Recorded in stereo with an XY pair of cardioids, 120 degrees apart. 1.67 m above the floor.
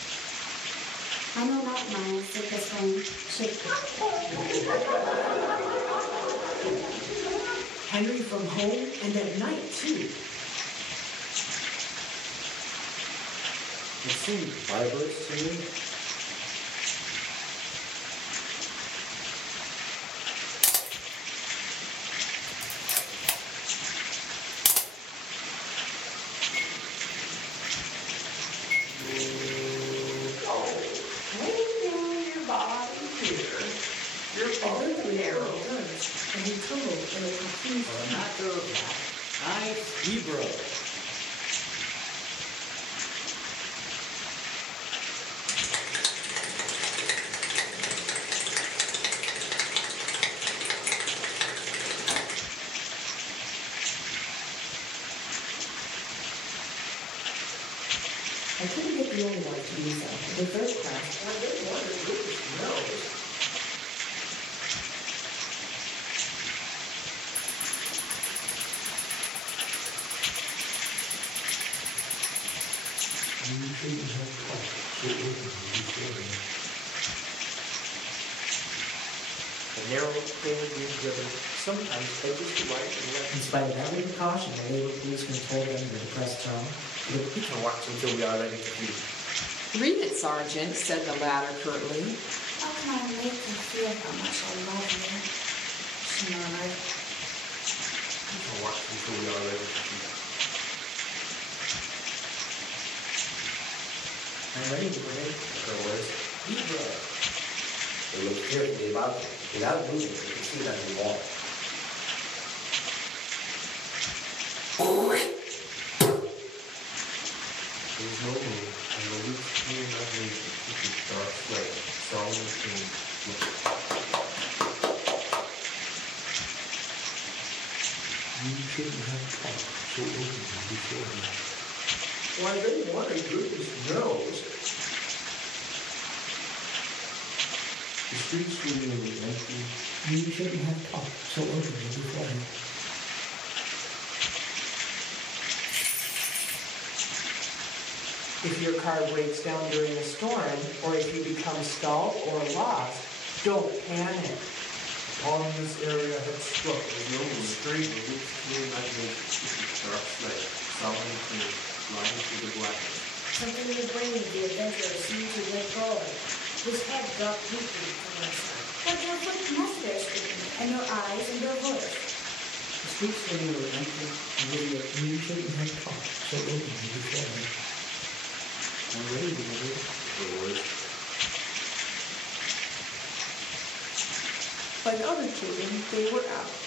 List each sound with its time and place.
1.4 s a woman speaking: 50° left, 1.9 m
3.6 s laughter: 60° left, 1.2 m
7.9 s a woman speaking: 50° left, 1.3 m
14.0 s a man speaking: 55° right, 0.6 m
20.6 s a camera shutter: 15° left, 0.6 m
26.5 s a microwave: 65° left, 1.0 m
30.4 s a woman speaking: 60° left, 1.7 m
34.6 s a woman speaking: 60° right, 0.8 m
37.9 s a man speaking: 40° left, 0.6 m
40.0 s a man speaking: 10° right, 0.6 m
45.5 s a finger snap: 55° left, 1.1 m
52.0 s a whoosh: 65° left, 1.1 m
58.6 s a woman speaking: 70° left, 1.0 m
61.2 s a man speaking: 55° left, 1.6 m
67.3 s ticking: 50° left, 1.5 m
73.4 s a man speaking: 50° left, 1.7 m
79.8 s a man speaking: 60° right, 0.6 m
83.3 s a man speaking: 70° left, 1.8 m
87.3 s a man speaking: 10° right, 0.6 m
89.7 s a woman speaking: 25° left, 0.6 m
92.6 s a woman speaking: 40° left, 1.0 m
98.3 s a man speaking: 65° left, 1.8 m
104.5 s a man speaking: 50° left, 0.7 m
106.4 s a man speaking: 45° left, 1.3 m
108.1 s a man speaking: 65° left, 1.7 m
114.8 s throat clearing: 30° left, 1.0 m
118.0 s a man speaking: 65° left, 1.8 m
123.4 s a clap: 40° left, 1.0 m
128.3 s a man speaking: 5° left, 0.5 m
132.4 s a man speaking: 60° left, 1.6 m
138.1 s a man speaking: 65° left, 0.8 m
140.0 s a man speaking: 50° right, 0.8 m
145.7 s keys jangling: 45° left, 1.9 m
148.4 s a woman speaking: 60° left, 1.3 m
155.1 s a man speaking: 45° left, 1.0 m
156.8 s a man speaking: 40° left, 1.4 m
163.3 s a woman speaking: 50° left, 1.3 m
168.8 s a woman speaking: 55° left, 1.4 m
172.8 s a man speaking: 35° left, 1.2 m
174.9 s a man speaking: 40° right, 0.7 m
178.9 s a man speaking: 35° left, 1.3 m
184.8 s a woman speaking: 50° left, 0.7 m